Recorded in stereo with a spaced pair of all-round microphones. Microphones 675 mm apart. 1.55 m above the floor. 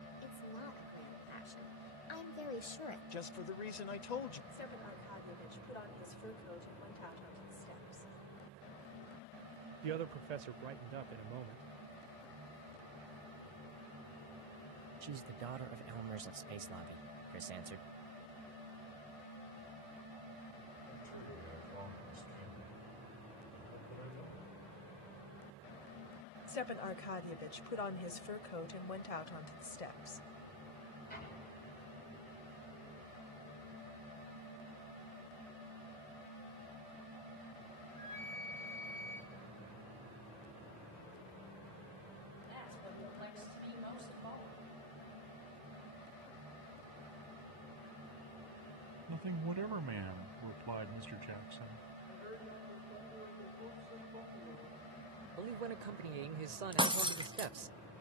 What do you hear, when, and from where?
0.2 s a woman speaking: 85° left, 3.5 m; by 3.0 s 40° left (ahead or behind), 1.1 m
3.1 s a man speaking: 75° left (ahead or behind), 1.0 m
4.5 s a woman speaking: 80° left, 4.5 m
9.8 s a man speaking: 75° right (ahead or behind), 0.6 m
15.0 s a man speaking: 60° right (ahead or behind), 0.6 m
20.9 s a man speaking: 55° right (ahead or behind), 7.5 m
26.5 s a woman speaking: 60° left (ahead or behind), 1.1 m
31.1 s an explosion: 15° left (ahead or behind), 7 m
37.9 s a flute: 50° left (ahead or behind), 4.5 m
42.5 s a woman speaking: 55° right (ahead or behind), 9.5 m
49.1 s a man speaking: 40° right (ahead or behind), 0.8 m
52.1 s a woman speaking: 70° left (ahead or behind), 6 m
55.4 s a man speaking: 75° right (ahead or behind), 0.7 m
56.7 s breaking glass: 5° right (ahead or behind), 0.8 m